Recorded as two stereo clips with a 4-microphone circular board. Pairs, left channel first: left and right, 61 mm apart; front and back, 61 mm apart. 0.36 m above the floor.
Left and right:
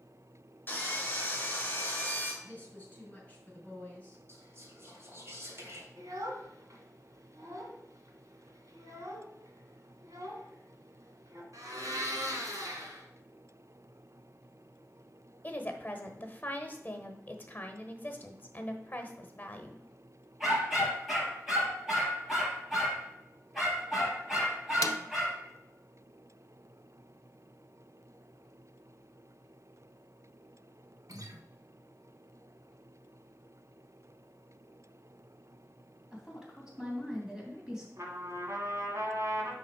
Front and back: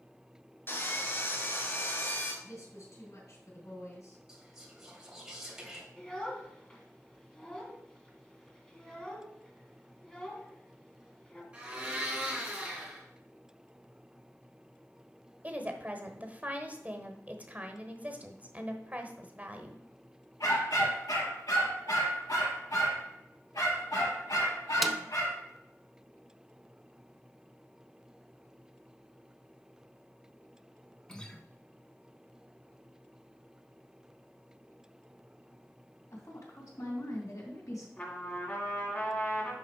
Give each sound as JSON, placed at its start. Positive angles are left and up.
{"t": 0.7, "sound": "sawing", "azimuth_deg": 40, "distance_m": 2.5}
{"t": 2.4, "sound": "a woman speaking", "azimuth_deg": 20, "distance_m": 4.5}
{"t": 4.3, "sound": "whispering", "azimuth_deg": -100, "distance_m": 2.0}
{"t": 6.0, "sound": "a child speaking", "azimuth_deg": -75, "distance_m": 2.0}
{"t": 11.5, "sound": "a blender", "azimuth_deg": -110, "distance_m": 2.5}
{"t": 15.4, "sound": "a woman speaking", "azimuth_deg": 130, "distance_m": 1.0}
{"t": 20.4, "sound": "a dog barking", "azimuth_deg": 0, "distance_m": 3.0}
{"t": 24.8, "sound": "a snare drum", "azimuth_deg": 90, "distance_m": 0.7}
{"t": 31.1, "sound": "a guitar", "azimuth_deg": -75, "distance_m": 0.6}
{"t": 36.1, "sound": "a woman speaking", "azimuth_deg": -10, "distance_m": 3.0}
{"t": 38.0, "sound": "a trumpet", "azimuth_deg": -60, "distance_m": 2.0}